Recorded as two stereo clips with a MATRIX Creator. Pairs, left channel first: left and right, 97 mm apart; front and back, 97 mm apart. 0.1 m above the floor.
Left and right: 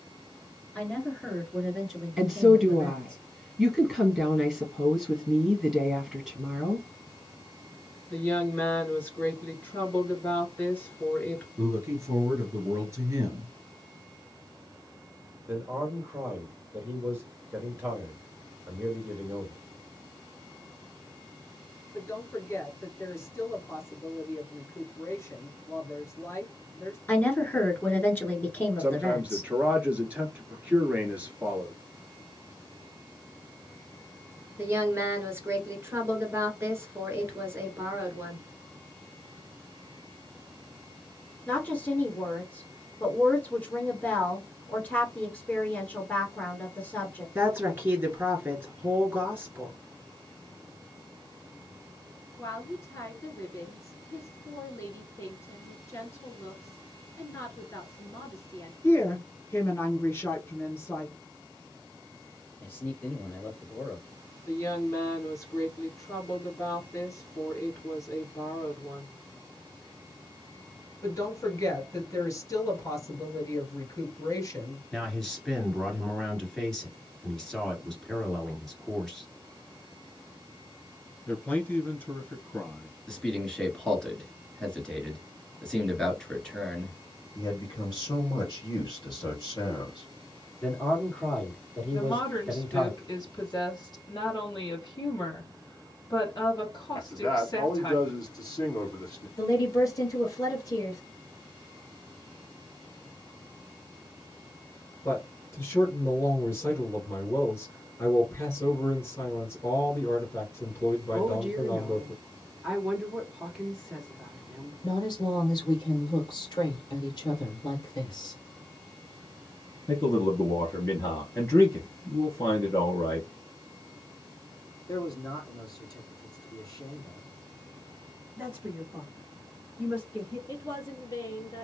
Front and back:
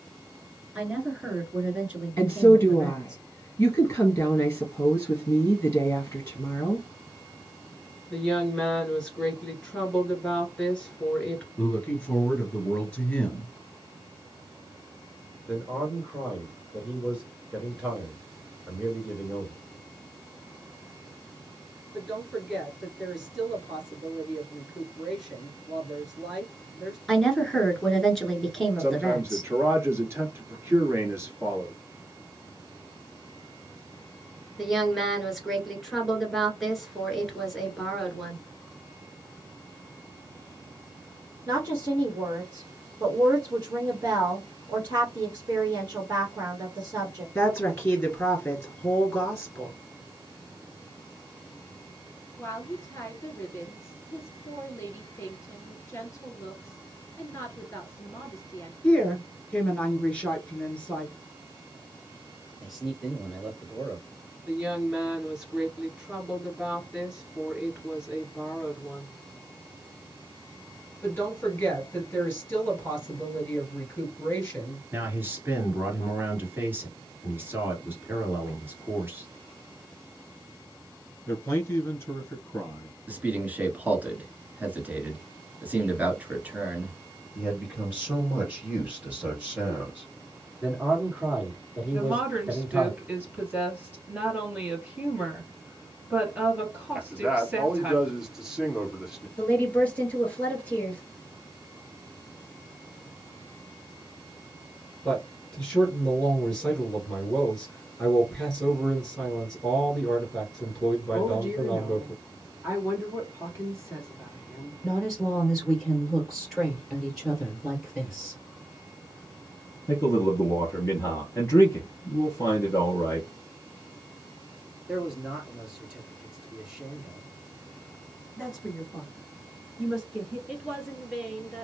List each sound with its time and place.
0.8 s a woman speaking: 125° left, 1.5 m; by 3.2 s 110° right, 1.6 m
2.2 s a woman speaking: 5° right, 1.4 m
8.1 s a woman speaking: 70° left, 1.4 m
11.6 s a woman speaking: 70° right, 1.9 m
15.5 s a man speaking: 125° right, 1.5 m
21.9 s a woman speaking: 100° left, 1.4 m
27.1 s a woman speaking: 80° left, 1.1 m
28.8 s a man speaking: 155° right, 1.2 m
34.6 s a woman speaking: 90° right, 1.3 m
41.5 s a woman speaking: 155° left, 1.3 m
47.4 s a woman speaking: 55° right, 1.6 m
52.4 s a woman speaking: 50° left, 1.9 m
58.8 s a woman speaking: 65° left, 1.2 m
62.6 s a man speaking: 100° left, 1.7 m
64.5 s a woman speaking: 105° left, 1.6 m
71.0 s a woman speaking: 60° left, 2 m
74.9 s a man speaking: 165° left, 1.4 m
81.3 s a man speaking: 35° left, 1.2 m
83.1 s a man speaking: 155° left, 1.1 m
87.3 s a man speaking: 115° left, 1.6 m
90.6 s a man speaking: 130° left, 1.7 m
91.9 s a woman speaking: 115° left, 1.8 m
96.9 s a man speaking: 100° left, 1.5 m
99.4 s a woman speaking: 65° left, 1.6 m
105.0 s a man speaking: 75° left, 1.5 m
111.1 s a woman speaking: 170° right, 1.7 m
114.8 s a woman speaking: 90° left, 1.9 m
119.9 s a man speaking: 40° left, 1.6 m
124.9 s a man speaking: 100° left, 1.6 m
128.4 s a woman speaking: 105° right, 1.1 m
130.5 s a woman speaking: 90° left, 1.8 m